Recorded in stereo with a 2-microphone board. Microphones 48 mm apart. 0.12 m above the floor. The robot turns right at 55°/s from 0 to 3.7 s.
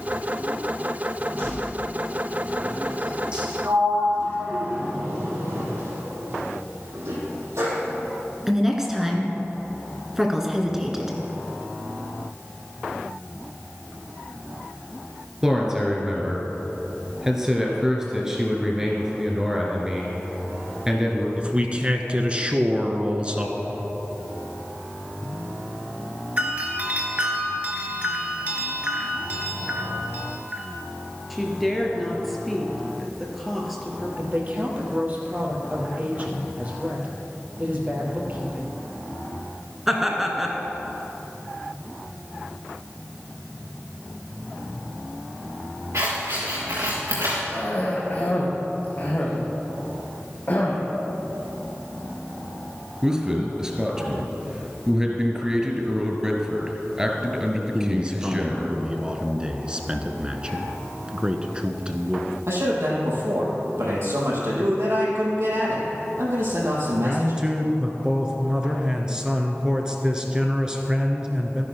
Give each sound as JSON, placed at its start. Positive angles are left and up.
{"t": 1.4, "sound": "keys jangling", "side_deg": -55, "distance_m": 4.0}
{"t": 3.6, "sound": "a sliding door", "side_deg": -75, "distance_m": 5.0}
{"t": 8.5, "sound": "a woman speaking", "side_deg": -10, "distance_m": 1.8}
{"t": 15.4, "sound": "a man speaking", "side_deg": -10, "distance_m": 2.0}
{"t": 21.4, "sound": "a man speaking", "side_deg": -25, "distance_m": 1.2}
{"t": 26.4, "sound": "a doorbell", "side_deg": -35, "distance_m": 1.9}
{"t": 31.3, "sound": "a woman speaking", "side_deg": 0, "distance_m": 2.5}
{"t": 34.2, "sound": "a woman speaking", "side_deg": -30, "distance_m": 2.5}
{"t": 39.9, "sound": "laughter", "side_deg": -5, "distance_m": 1.5}
{"t": 45.9, "sound": "scissors", "side_deg": -80, "distance_m": 5.0}
{"t": 47.5, "sound": "a cough", "side_deg": 35, "distance_m": 5.0}
{"t": 53.0, "sound": "a man speaking", "side_deg": -15, "distance_m": 1.9}
{"t": 57.7, "sound": "a man speaking", "side_deg": -20, "distance_m": 1.1}
{"t": 62.5, "sound": "a man speaking", "side_deg": -70, "distance_m": 4.5}
{"t": 66.9, "sound": "a man speaking", "side_deg": -15, "distance_m": 1.6}